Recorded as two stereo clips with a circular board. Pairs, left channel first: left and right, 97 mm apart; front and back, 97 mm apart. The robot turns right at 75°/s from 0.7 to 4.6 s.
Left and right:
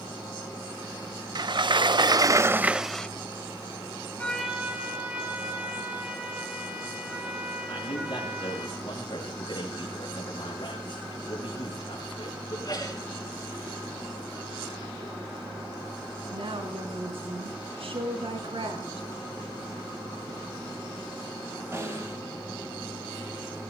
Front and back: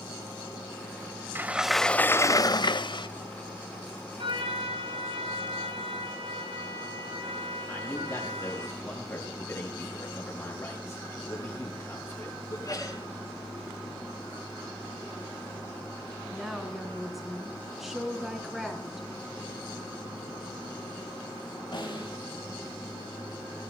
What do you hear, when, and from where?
1.4 s a sliding door: 115° right, 0.5 m; by 3.1 s 15° left, 0.5 m
4.2 s a trumpet: 165° left, 2.5 m; by 8.7 s 165° right, 2.5 m
7.7 s a man speaking: 60° left, 6 m
12.5 s a sneeze: 50° left, 4 m
16.3 s a woman speaking: 90° right, 3 m
21.7 s a snare drum: 30° right, 4.5 m